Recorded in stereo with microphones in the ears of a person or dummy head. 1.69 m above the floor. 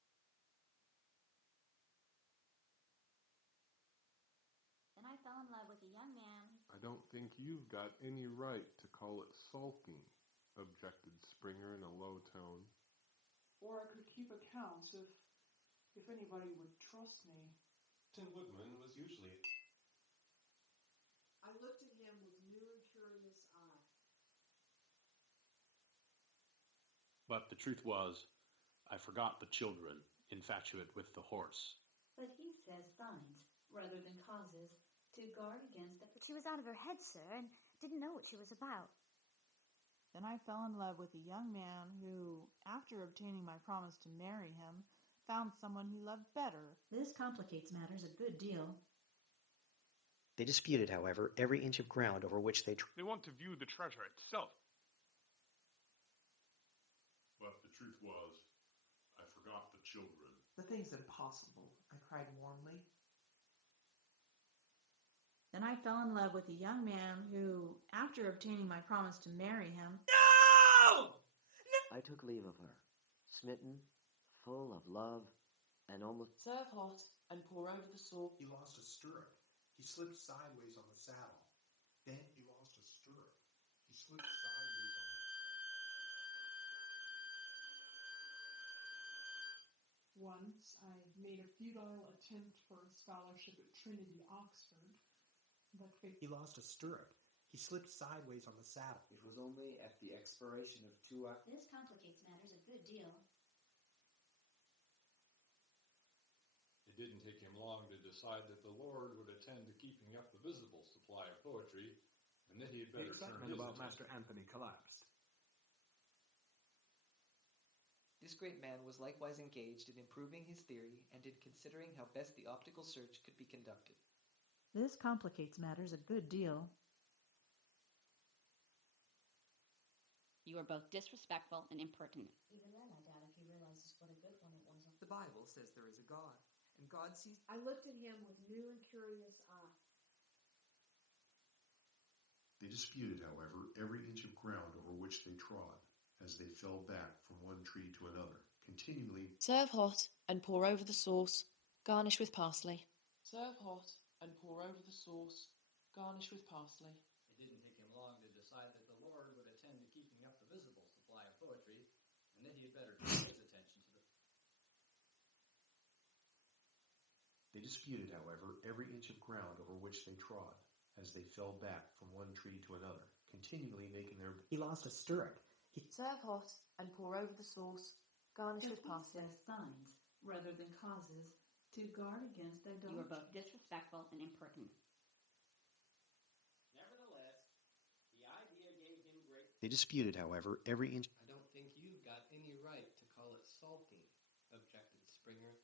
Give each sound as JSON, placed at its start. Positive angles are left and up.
{"t": 5.0, "sound": "a woman speaking", "side_deg": -35, "distance_m": 1.8}
{"t": 6.7, "sound": "a man speaking", "side_deg": 20, "distance_m": 0.8}
{"t": 13.6, "sound": "a woman speaking", "side_deg": 15, "distance_m": 4.0}
{"t": 18.1, "sound": "a man speaking", "side_deg": 5, "distance_m": 5.5}
{"t": 19.4, "sound": "a clink", "side_deg": -20, "distance_m": 1.1}
{"t": 21.4, "sound": "a woman speaking", "side_deg": 70, "distance_m": 4.5}
{"t": 27.3, "sound": "a man speaking", "side_deg": -30, "distance_m": 0.7}
{"t": 32.2, "sound": "a woman speaking", "side_deg": 20, "distance_m": 7.0}
{"t": 36.1, "sound": "a woman speaking", "side_deg": 10, "distance_m": 1.0}
{"t": 40.1, "sound": "a woman speaking", "side_deg": -15, "distance_m": 0.5}
{"t": 46.9, "sound": "a woman speaking", "side_deg": -70, "distance_m": 1.4}
{"t": 50.4, "sound": "a man speaking", "side_deg": 45, "distance_m": 0.5}
{"t": 53.0, "sound": "a man speaking", "side_deg": 5, "distance_m": 0.6}
{"t": 57.4, "sound": "a man speaking", "side_deg": 90, "distance_m": 4.0}
{"t": 60.6, "sound": "a woman speaking", "side_deg": 75, "distance_m": 2.0}
{"t": 65.5, "sound": "a woman speaking", "side_deg": -55, "distance_m": 0.7}
{"t": 70.1, "sound": "a scream", "side_deg": -50, "distance_m": 1.5}
{"t": 71.9, "sound": "a man speaking", "side_deg": 15, "distance_m": 1.0}
{"t": 76.4, "sound": "a woman speaking", "side_deg": 25, "distance_m": 3.0}
{"t": 78.4, "sound": "a man speaking", "side_deg": 55, "distance_m": 4.5}
{"t": 82.3, "sound": "a man speaking", "side_deg": 45, "distance_m": 6.5}
{"t": 84.2, "sound": "a violin", "side_deg": -15, "distance_m": 1.4}
{"t": 90.2, "sound": "a woman speaking", "side_deg": -15, "distance_m": 2.5}
{"t": 96.2, "sound": "a man speaking", "side_deg": -40, "distance_m": 1.3}
{"t": 99.1, "sound": "a man speaking", "side_deg": 20, "distance_m": 4.5}
{"t": 101.5, "sound": "a woman speaking", "side_deg": 55, "distance_m": 5.5}
{"t": 106.9, "sound": "a man speaking", "side_deg": 30, "distance_m": 4.5}
{"t": 112.9, "sound": "a man speaking", "side_deg": -20, "distance_m": 1.9}
{"t": 118.2, "sound": "a man speaking", "side_deg": 5, "distance_m": 2.5}
{"t": 124.7, "sound": "a woman speaking", "side_deg": 75, "distance_m": 0.6}
{"t": 130.5, "sound": "a woman speaking", "side_deg": -30, "distance_m": 0.8}
{"t": 132.5, "sound": "a woman speaking", "side_deg": 55, "distance_m": 7.0}
{"t": 135.0, "sound": "a woman speaking", "side_deg": 65, "distance_m": 1.9}
{"t": 137.5, "sound": "a woman speaking", "side_deg": -10, "distance_m": 3.5}
{"t": 142.6, "sound": "a man speaking", "side_deg": 85, "distance_m": 3.0}
{"t": 149.4, "sound": "a woman speaking", "side_deg": 45, "distance_m": 0.5}
{"t": 153.2, "sound": "a woman speaking", "side_deg": 30, "distance_m": 2.0}
{"t": 157.3, "sound": "a man speaking", "side_deg": 85, "distance_m": 3.5}
{"t": 163.0, "sound": "a whoosh", "side_deg": 40, "distance_m": 4.0}
{"t": 167.5, "sound": "a man speaking", "side_deg": -35, "distance_m": 2.5}
{"t": 174.5, "sound": "a man speaking", "side_deg": -40, "distance_m": 1.3}
{"t": 175.9, "sound": "a woman speaking", "side_deg": 15, "distance_m": 1.9}
{"t": 178.6, "sound": "a woman speaking", "side_deg": 45, "distance_m": 4.5}
{"t": 182.9, "sound": "a woman speaking", "side_deg": -5, "distance_m": 1.5}
{"t": 186.7, "sound": "a man speaking", "side_deg": 40, "distance_m": 4.5}
{"t": 189.6, "sound": "a man speaking", "side_deg": 50, "distance_m": 0.5}
{"t": 191.2, "sound": "a man speaking", "side_deg": 50, "distance_m": 3.0}